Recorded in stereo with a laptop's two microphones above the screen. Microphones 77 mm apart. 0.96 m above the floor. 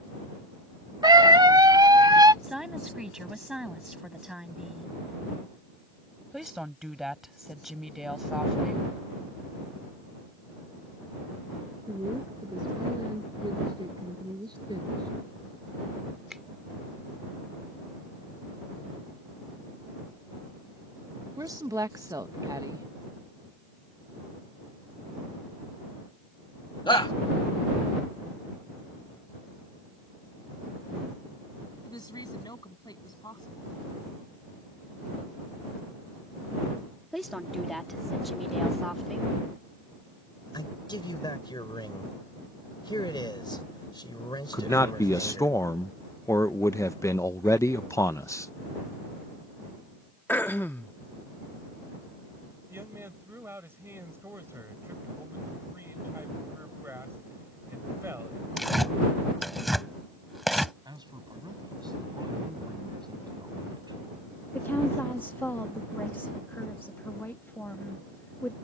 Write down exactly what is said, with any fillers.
Simon Screecher was silenced for the time being. "Please don't do that," said Jimmie Dale softly. The roof of the Skyline Real Estate Company was finished. "Where's some black silk, Patty?" Ah! For this reason, no complaint was possible. "Please don't do that," said Jimmie Dale softly. "I give you back your ring. Here it is." She wrenched it. Could not be a storm, or it would have been already upon us. The young man threw out his hands towards her, tripping over the three-inch high border of grass, and fell. As for Peripherus, the cow-sized fall, the graceful curves of her white form would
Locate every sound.
1.0 s a scream: 65° right (ahead or behind); by 2.3 s 60° right (ahead or behind)
2.4 s a woman speaking: 5° right (ahead or behind)
6.3 s a woman speaking: 5° right (ahead or behind)
11.9 s a woman speaking: 70° right (ahead or behind)
16.3 s a finger snap: 5° right (ahead or behind)
21.4 s a woman speaking: 50° right (ahead or behind)
26.9 s a shout: 80° left
31.8 s a woman speaking: 60° left (ahead or behind)
37.1 s a woman speaking: centre (ahead or behind)
40.5 s a man speaking: 75° left (ahead or behind)
44.5 s a man speaking: 40° left (ahead or behind)
50.3 s throat clearing: 25° left (ahead or behind)
52.7 s a man speaking: 35° right (ahead or behind)
58.6 s tearing paper: centre (ahead or behind)
60.9 s a man speaking: 70° right (ahead or behind)
64.5 s a woman speaking: 25° left (ahead or behind)